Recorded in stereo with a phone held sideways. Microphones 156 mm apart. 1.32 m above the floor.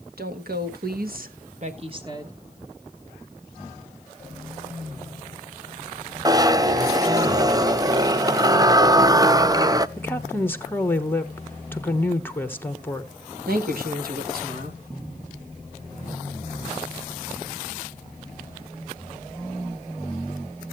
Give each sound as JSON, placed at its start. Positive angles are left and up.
{"t": 0.2, "sound": "a woman speaking", "side_deg": -80, "distance_m": 1.8}
{"t": 6.2, "sound": "a zipper", "side_deg": -25, "distance_m": 0.6}
{"t": 10.0, "sound": "a woman speaking", "side_deg": 15, "distance_m": 1.3}
{"t": 13.5, "sound": "a man speaking", "side_deg": -70, "distance_m": 3.0}